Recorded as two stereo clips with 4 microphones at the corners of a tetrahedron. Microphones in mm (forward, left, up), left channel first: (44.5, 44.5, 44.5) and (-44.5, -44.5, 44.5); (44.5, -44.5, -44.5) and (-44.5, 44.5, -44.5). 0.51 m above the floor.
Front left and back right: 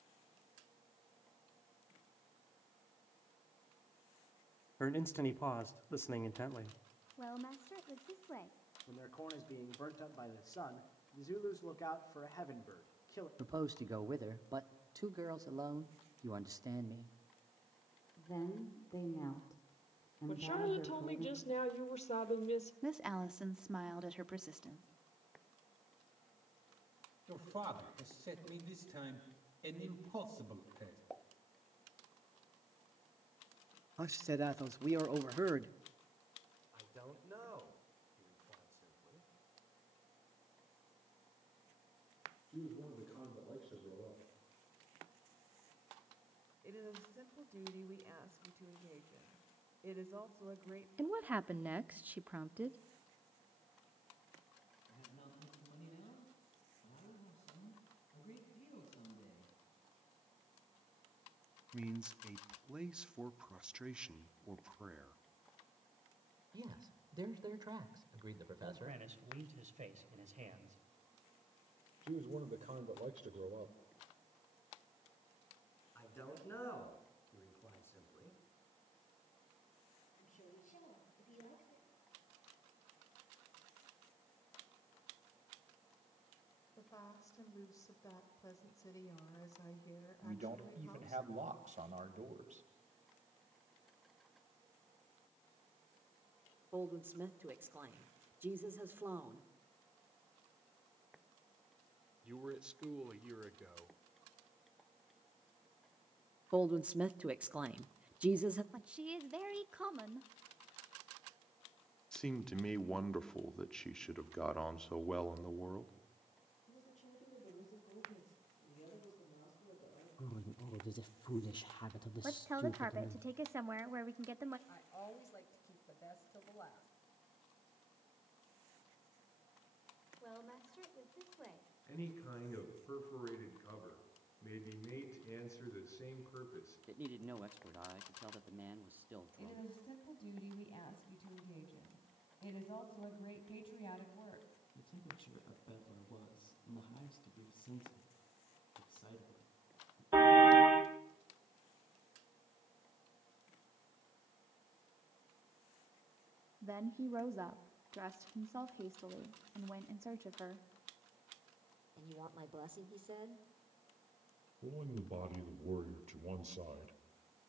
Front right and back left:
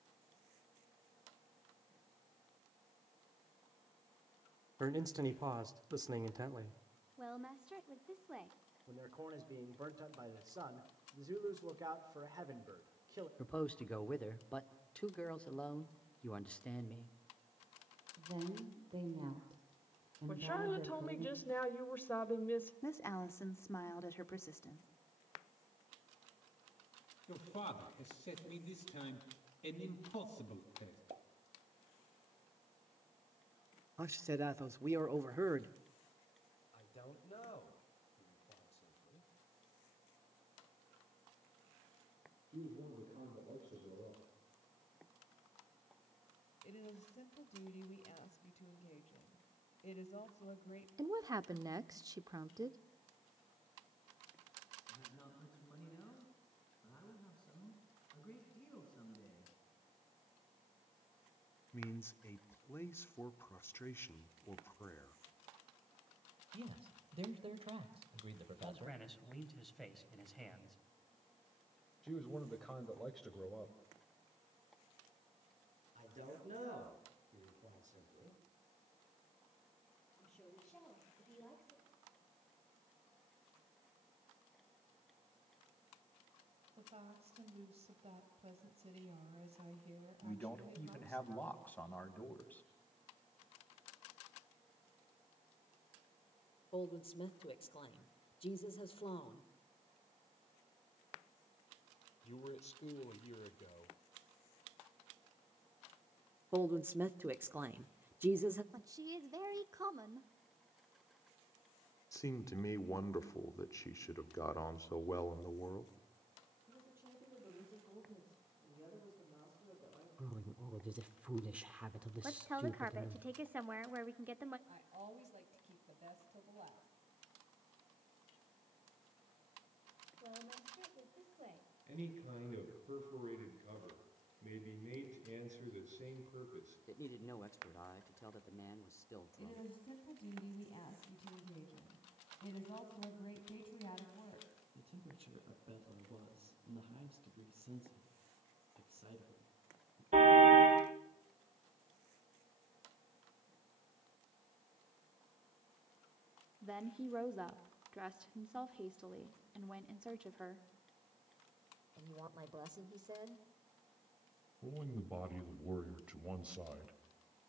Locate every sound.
4.8 s a man speaking: 105° left, 1.1 m
7.2 s a woman speaking: 65° left, 1.1 m
8.9 s a man speaking: 95° left, 1.7 m
13.4 s a man speaking: 115° right, 1.1 m
18.2 s a woman speaking: 105° left, 2.0 m
20.3 s a woman speaking: 30° left, 1.5 m
22.8 s a woman speaking: 60° right, 1.1 m
27.3 s a man speaking: 80° right, 3.5 m
31.1 s a pop: 130° left, 0.8 m
34.0 s a man speaking: straight behind, 0.7 m
36.7 s a man speaking: 65° right, 2.5 m
42.5 s a man speaking: 135° left, 8 m
46.6 s a woman speaking: 65° right, 1.8 m
51.0 s a woman speaking: 160° left, 0.7 m
54.9 s a man speaking: 35° left, 5.5 m
61.7 s a man speaking: 65° right, 0.9 m
66.5 s a man speaking: 170° left, 1.6 m
68.6 s a man speaking: 135° right, 3 m
72.0 s a man speaking: 135° right, 1.9 m
76.0 s a man speaking: 120° left, 8 m
80.1 s a woman speaking: 40° left, 10 m
86.8 s a woman speaking: 105° left, 3 m
90.2 s a man speaking: 120° right, 3.5 m
96.7 s a woman speaking: 65° right, 1.7 m
102.2 s a man speaking: 50° right, 1.1 m
106.5 s a woman speaking: 165° left, 0.7 m
108.7 s a woman speaking: 150° left, 0.7 m
112.1 s a man speaking: 30° right, 1.2 m
116.7 s a man speaking: 65° left, 9 m
120.2 s a woman speaking: 60° left, 0.9 m
122.2 s a woman speaking: 175° right, 0.9 m
124.7 s a woman speaking: 110° left, 3 m
130.2 s a woman speaking: 135° left, 2.5 m
131.9 s a man speaking: 115° left, 6.5 m
136.9 s a man speaking: 75° right, 1.3 m
139.4 s a woman speaking: 5° left, 4 m
144.8 s a man speaking: 95° left, 4.5 m
150.1 s a car horn: 155° left, 8.5 m
156.6 s a woman speaking: 155° right, 1.2 m
162.0 s a woman speaking: 175° right, 1.6 m
164.6 s a man speaking: 145° right, 2.5 m